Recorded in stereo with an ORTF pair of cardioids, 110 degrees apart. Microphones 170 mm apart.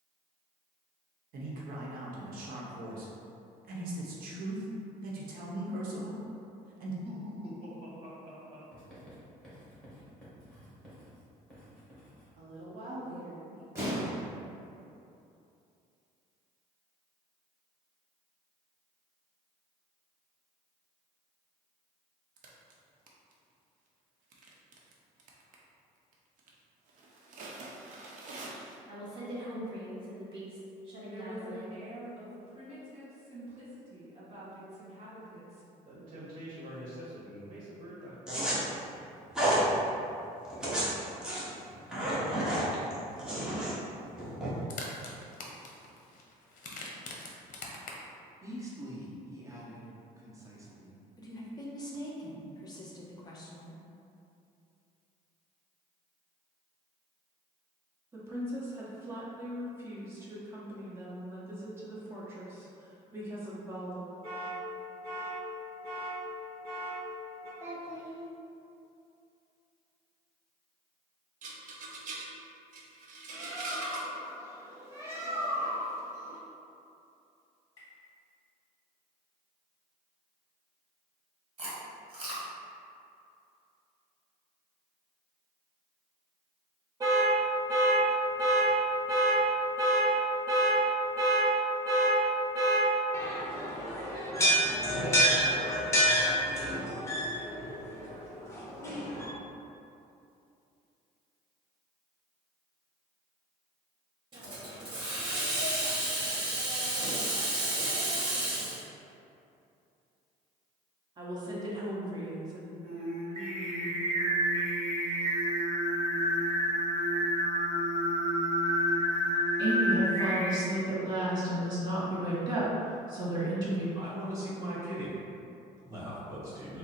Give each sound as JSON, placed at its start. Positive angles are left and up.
{"t": 1.3, "sound": "a man speaking", "azimuth_deg": -65, "distance_m": 0.8}
{"t": 7.0, "sound": "laughter", "azimuth_deg": -35, "distance_m": 1.4}
{"t": 8.7, "sound": "writing", "azimuth_deg": 5, "distance_m": 1.7}
{"t": 12.4, "sound": "a woman speaking", "azimuth_deg": -45, "distance_m": 0.8}
{"t": 13.8, "sound": "an explosion", "azimuth_deg": -15, "distance_m": 1.6}
{"t": 22.4, "sound": "a crack", "azimuth_deg": -55, "distance_m": 0.7}
{"t": 28.9, "sound": "a woman speaking", "azimuth_deg": -30, "distance_m": 1.6}
{"t": 31.1, "sound": "a woman speaking", "azimuth_deg": -40, "distance_m": 1.4}
{"t": 35.9, "sound": "a man speaking", "azimuth_deg": -50, "distance_m": 1.0}
{"t": 38.3, "sound": "a zipper", "azimuth_deg": -5, "distance_m": 0.9}
{"t": 44.7, "sound": "a crack", "azimuth_deg": 55, "distance_m": 0.7}
{"t": 48.4, "sound": "a man speaking", "azimuth_deg": -20, "distance_m": 1.0}
{"t": 51.2, "sound": "a woman speaking", "azimuth_deg": 25, "distance_m": 0.8}
{"t": 58.1, "sound": "a woman speaking", "azimuth_deg": -15, "distance_m": 1.0}
{"t": 64.2, "sound": "an alarm", "azimuth_deg": -30, "distance_m": 1.7}
{"t": 67.6, "sound": "a child speaking", "azimuth_deg": -15, "distance_m": 1.8}
{"t": 71.4, "sound": "a rattle", "azimuth_deg": -55, "distance_m": 0.7}
{"t": 73.3, "sound": "a bird", "azimuth_deg": -15, "distance_m": 1.0}
{"t": 77.8, "sound": "tapping", "azimuth_deg": 20, "distance_m": 1.4}
{"t": 81.6, "sound": "chewing", "azimuth_deg": -35, "distance_m": 1.3}
{"t": 87.0, "sound": "an alarm", "azimuth_deg": -25, "distance_m": 0.7}
{"t": 93.1, "sound": "a bell", "azimuth_deg": 20, "distance_m": 0.9}
{"t": 104.3, "sound": "a hiss", "azimuth_deg": -30, "distance_m": 1.4}
{"t": 111.2, "sound": "a woman speaking", "azimuth_deg": -25, "distance_m": 1.0}
{"t": 112.8, "sound": "singing", "azimuth_deg": -40, "distance_m": 1.1}
{"t": 119.6, "sound": "a woman speaking", "azimuth_deg": -25, "distance_m": 1.9}
{"t": 124.0, "sound": "a man speaking", "azimuth_deg": -20, "distance_m": 1.8}